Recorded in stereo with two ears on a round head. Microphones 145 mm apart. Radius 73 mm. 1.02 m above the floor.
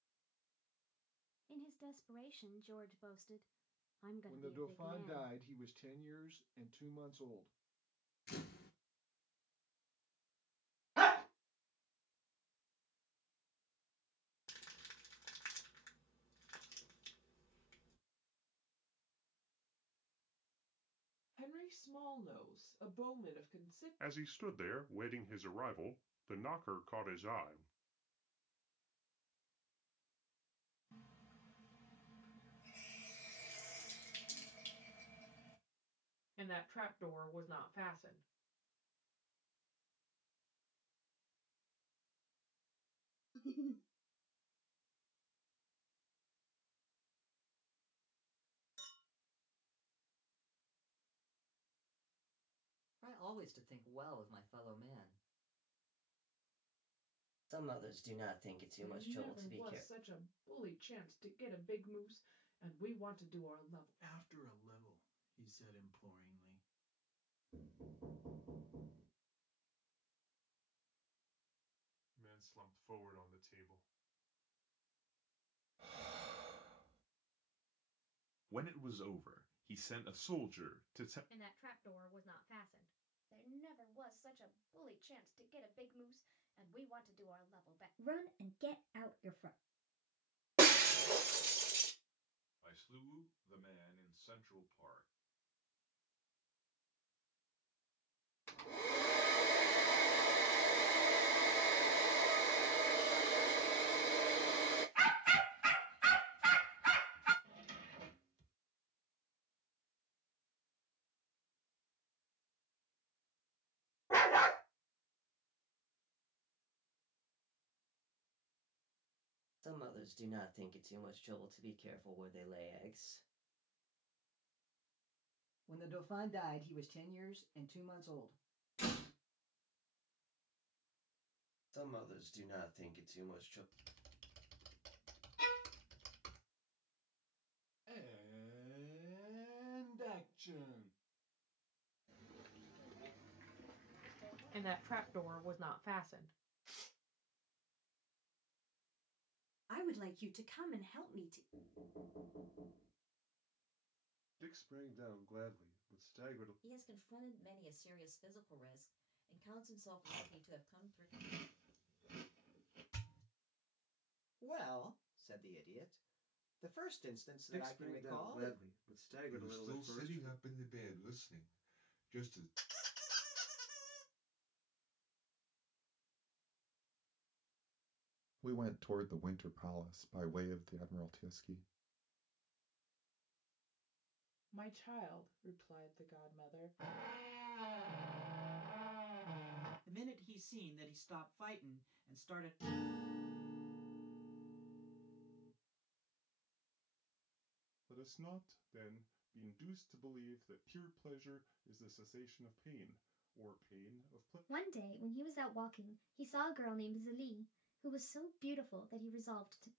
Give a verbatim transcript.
In his desperation, George boasted, I'm going to be a big man. When the Dauphin died, he was ten years and two months old. Henry Smallnose, a bowman of considerable... As he stood there, waiting his arrival, the knocker caught his eye. And that trapdoor was not fastened. Try always to think well of my fellow man. Some mothers do not think it too much trouble to be careful. There was such a bully chance to get a big moose, and we want to do our level. After a level, he said imploringly. The man slumped forward on the table. When it was over, he sent a soldier to tell... And that trapdoor was not fastened. There never was such a bully chance to get a big moose, and we want to do our level best. Run and get out your front. I slew the man in Central Park. Some mothers do not think it too much trouble to be careful where they lay eggs. When the Dauphin died, he was ten years and two months old. Some mothers do not think it too much trouble. And action. And that trapdoor was not fastened. I would like you to come and help me to... Dick sprang down gladly, but staggered... He has confronted many a serious physical risk, and counts himself lucky to have come through... Well, said the idiot, the first instance that Dick I can recall... Dick sprang down gladly, but staggered a little bit first... He was still sitting up in the bed listening, just as... We went toward the Winter Palace by way of the Admiralty. My child, replied the godmother. The minute he seen that he stopped fighting and started... Let us not, then, be induced to believe that pure pleasure is the cessation of pain, or pain of pleasure. One day, when he was out walking, he saw a girl named Zélie, who was so beautiful that he resolved to...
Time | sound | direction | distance
1.5 | a woman speaking | 10° left (ahead or behind) | 0.7 m
4.3 | a man speaking | 10° right (ahead or behind) | 0.9 m
8.3 | a camera shutter | 65° left (ahead or behind) | 0.5 m
11.0 | a dog barking | centre (ahead or behind) | 1.3 m
14.5 | crumpling | 20° left (ahead or behind) | 1.0 m
21.4 | a woman speaking | 45° left (ahead or behind) | 1.4 m
24.0 | a man speaking | 5° right (ahead or behind) | 0.5 m
30.9 | a running tap | 15° left (ahead or behind) | 0.6 m
36.4 | a woman speaking | 40° left (ahead or behind) | 1.4 m
43.4 | a giggle | 25° left (ahead or behind) | 0.6 m
48.8 | a clink | 15° left (ahead or behind) | 1.8 m
53.0 | a man speaking | 35° right (ahead or behind) | 1.1 m
57.5 | a man speaking | 30° right (ahead or behind) | 1.3 m
58.8 | a woman speaking | 50° left (ahead or behind) | 1.2 m
64.0 | a man speaking | 35° left (ahead or behind) | 1.4 m
67.5 | knocking | 5° right (ahead or behind) | 2.0 m
72.2 | a man speaking | 5° right (ahead or behind) | 1.9 m
75.8 | breathing | 35° right (ahead or behind) | 0.7 m
78.5 | a man speaking | 15° right (ahead or behind) | 0.5 m
81.3 | a woman speaking | 55° left (ahead or behind) | 0.6 m
83.3 | a woman speaking | centre (ahead or behind) | 0.9 m
88.0 | a woman speaking | 60° right (ahead or behind) | 0.6 m
90.6 | breaking glass | 15° right (ahead or behind) | 1.3 m
92.6 | a man speaking | 45° left (ahead or behind) | 1.6 m
98.5 | a hair dryer | 15° left (ahead or behind) | 1.3 m
105.0 | a dog barking | centre (ahead or behind) | 2 m
107.4 | a drawer | 30° right (ahead or behind) | 1.2 m
114.1 | a dog barking | 15° left (ahead or behind) | 0.8 m
119.6 | a man speaking | 35° right (ahead or behind) | 0.9 m
125.7 | a man speaking | 10° left (ahead or behind) | 1.0 m
128.8 | a door slam | 40° left (ahead or behind) | 1.2 m
131.7 | a man speaking | 45° left (ahead or behind) | 1.7 m
133.7 | typing on a keyboard | 85° right | 1.0 m
135.4 | a violin | 55° left (ahead or behind) | 0.6 m
137.9 | a man speaking | 30° right (ahead or behind) | 1.4 m
142.1 | footsteps | 35° right (ahead or behind) | 1.2 m
144.5 | a woman speaking | 20° right (ahead or behind) | 0.6 m
146.7 | tearing paper | centre (ahead or behind) | 0.7 m
149.7 | a woman speaking | 55° right (ahead or behind) | 1.0 m
151.5 | knocking | 45° left (ahead or behind) | 1.4 m
154.4 | a man speaking | 20° right (ahead or behind) | 1.0 m
156.6 | a woman speaking | 25° left (ahead or behind) | 1.7 m
160.1 | chewing | 55° right (ahead or behind) | 1.4 m
162.9 | a pop | 20° left (ahead or behind) | 1.5 m
164.4 | a man speaking | 35° left (ahead or behind) | 1.1 m
167.5 | a man speaking | 85° right | 1.1 m
169.3 | a man speaking | 45° left (ahead or behind) | 1.6 m
172.6 | a squeak | 25° left (ahead or behind) | 1.7 m
178.4 | a man speaking | 25° right (ahead or behind) | 0.6 m
184.5 | a woman speaking | 40° left (ahead or behind) | 1.3 m
186.8 | a squeak | 25° right (ahead or behind) | 1.5 m
189.9 | a man speaking | 10° right (ahead or behind) | 1.8 m
192.6 | a guitar | 30° left (ahead or behind) | 1.1 m
197.9 | a man speaking | 25° right (ahead or behind) | 0.7 m
204.5 | a woman speaking | 55° left (ahead or behind) | 1.2 m